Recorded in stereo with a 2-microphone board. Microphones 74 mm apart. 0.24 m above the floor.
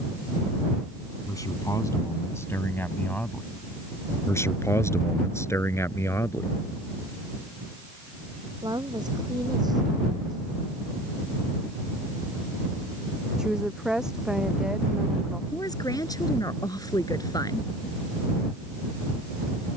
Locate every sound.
1.3 s a man speaking: 60° left (ahead or behind); by 3.5 s 15° left (ahead or behind)
4.3 s a man speaking: 40° left (ahead or behind)
8.6 s a woman speaking: 70° right (ahead or behind)
13.4 s a woman speaking: 10° right (ahead or behind)
15.5 s a woman speaking: 60° left (ahead or behind)